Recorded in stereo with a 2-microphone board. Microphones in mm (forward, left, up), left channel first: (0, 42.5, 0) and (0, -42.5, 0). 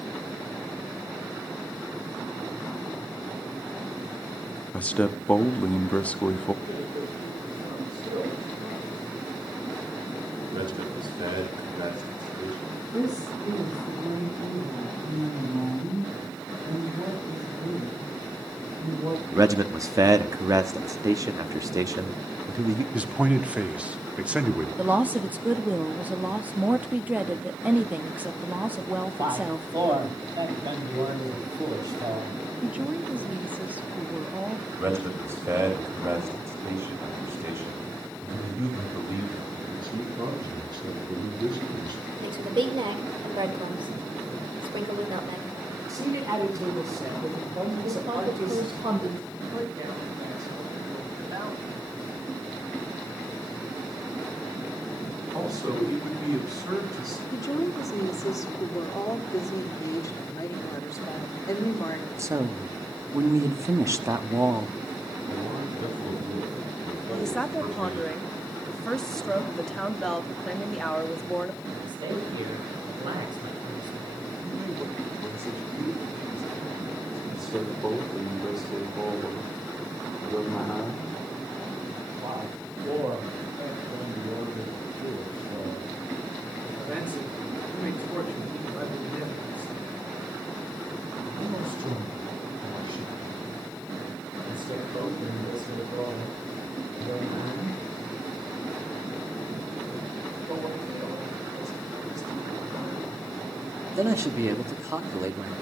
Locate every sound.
4.7 s a man speaking: 15° left (ahead or behind), 0.6 m
6.6 s a man speaking: 75° right (ahead or behind), 6.5 m
10.5 s a man speaking: 65° right (ahead or behind), 6 m
12.7 s a woman speaking: 50° right (ahead or behind), 5 m
19.3 s a man speaking: 40° right (ahead or behind), 0.7 m
22.9 s a man speaking: 15° right (ahead or behind), 1.0 m
24.8 s a woman speaking: 20° right (ahead or behind), 0.6 m
29.2 s a man speaking: 55° right (ahead or behind), 4.5 m
32.6 s a woman speaking: 20° right (ahead or behind), 0.9 m
34.8 s a man speaking: 30° right (ahead or behind), 3 m
39.5 s a man speaking: 55° right (ahead or behind), 6.5 m
42.2 s a woman speaking: 70° right (ahead or behind), 3 m
45.9 s a man speaking: 40° right (ahead or behind), 2.5 m
47.8 s a woman speaking: 75° right (ahead or behind), 2 m
49.3 s a woman speaking: 45° right (ahead or behind), 5 m
55.3 s a man speaking: 45° right (ahead or behind), 7 m
57.3 s a woman speaking: 40° left (ahead or behind), 1.9 m
62.2 s a woman speaking: 35° right (ahead or behind), 0.9 m
65.3 s a man speaking: 60° right (ahead or behind), 6.5 m
67.1 s a woman speaking: 5° left (ahead or behind), 0.9 m
71.7 s a man speaking: 60° right (ahead or behind), 7.5 m
74.4 s a man speaking: 25° right (ahead or behind), 6 m
77.3 s a man speaking: 5° right (ahead or behind), 2 m
82.2 s a man speaking: 65° right (ahead or behind), 4 m
86.6 s a man speaking: 15° right (ahead or behind), 7.5 m
91.2 s a man speaking: 80° right, 5 m
94.5 s a man speaking: 65° right (ahead or behind), 7.5 m
100.5 s a woman speaking: 50° right (ahead or behind), 4 m
104.0 s a man speaking: 35° right (ahead or behind), 1.2 m